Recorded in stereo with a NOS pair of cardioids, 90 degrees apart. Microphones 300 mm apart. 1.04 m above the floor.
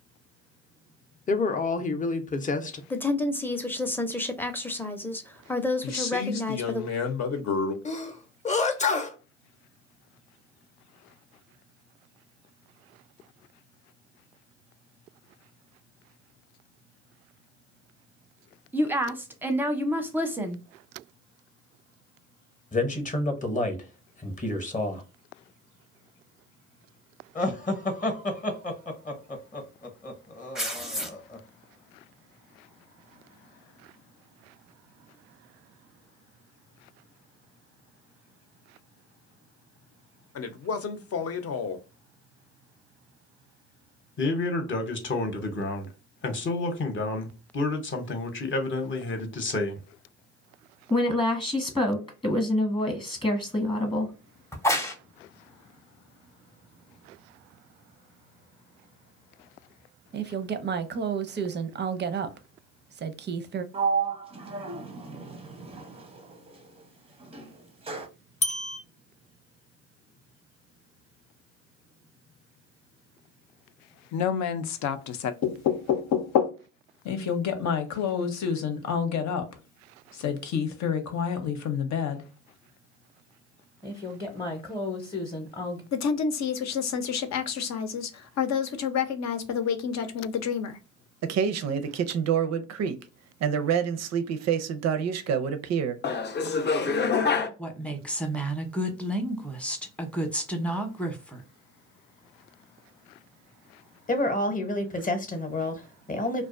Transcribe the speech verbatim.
They were all he really possessed. The tendencies which the censorship exercises are those which he are recognized the young by the man by the girdle. You asked, and now you must listen. Then she turned up the light, and Peter saw. And it wasn't folly at all. The aviator dug his toe into the ground, and still looking down, blurted something which he evidently hated to say. When at last she spoke, it was in a voice scarcely audible. If you'll get my clothes, Susan, I'll get up, said Keith. No men stopped to set. If you'll get my clothes, Susan, I'll get up, said Keith very quietly from the bed. If you'll get my clothes, Susan, I'll... The tendencies which the censorship exercises are those which are recognized by the waking judgment of the dreamer. Occasionally, the kitchen door would creak, and the red and sleepy face of Daryushka would appear. What makes a man a good linguist, a good stenographer? They were all he really possessed in the world. They only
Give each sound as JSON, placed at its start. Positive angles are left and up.
{"t": 1.3, "sound": "a woman speaking", "azimuth_deg": 30, "distance_m": 0.5}
{"t": 2.9, "sound": "a woman speaking", "azimuth_deg": 5, "distance_m": 0.5}
{"t": 5.8, "sound": "a man speaking", "azimuth_deg": 60, "distance_m": 0.7}
{"t": 7.8, "sound": "a sneeze", "azimuth_deg": 25, "distance_m": 0.7}
{"t": 18.7, "sound": "a woman speaking", "azimuth_deg": -5, "distance_m": 0.6}
{"t": 22.7, "sound": "a man speaking", "azimuth_deg": 25, "distance_m": 0.8}
{"t": 27.4, "sound": "laughter", "azimuth_deg": 25, "distance_m": 0.9}
{"t": 30.6, "sound": "tearing paper", "azimuth_deg": 0, "distance_m": 0.6}
{"t": 40.4, "sound": "a man speaking", "azimuth_deg": 50, "distance_m": 0.6}
{"t": 44.2, "sound": "a man speaking", "azimuth_deg": 40, "distance_m": 0.8}
{"t": 50.9, "sound": "a woman speaking", "azimuth_deg": 15, "distance_m": 0.9}
{"t": 54.5, "sound": "a crack", "azimuth_deg": 10, "distance_m": 0.6}
{"t": 60.1, "sound": "a woman speaking", "azimuth_deg": -35, "distance_m": 0.5}
{"t": 63.7, "sound": "a sliding door", "azimuth_deg": -20, "distance_m": 0.5}
{"t": 68.4, "sound": "a bell", "azimuth_deg": 20, "distance_m": 0.8}
{"t": 74.1, "sound": "a woman speaking", "azimuth_deg": 70, "distance_m": 0.5}
{"t": 75.4, "sound": "knocking", "azimuth_deg": 70, "distance_m": 0.7}
{"t": 77.0, "sound": "a woman speaking", "azimuth_deg": 65, "distance_m": 0.8}
{"t": 83.8, "sound": "a woman speaking", "azimuth_deg": 15, "distance_m": 0.7}
{"t": 85.9, "sound": "a woman speaking", "azimuth_deg": 65, "distance_m": 0.6}
{"t": 91.2, "sound": "a man speaking", "azimuth_deg": -60, "distance_m": 0.5}
{"t": 96.0, "sound": "laughter", "azimuth_deg": 35, "distance_m": 0.6}
{"t": 97.6, "sound": "a woman speaking", "azimuth_deg": 5, "distance_m": 0.7}
{"t": 104.1, "sound": "a woman speaking", "azimuth_deg": 30, "distance_m": 0.8}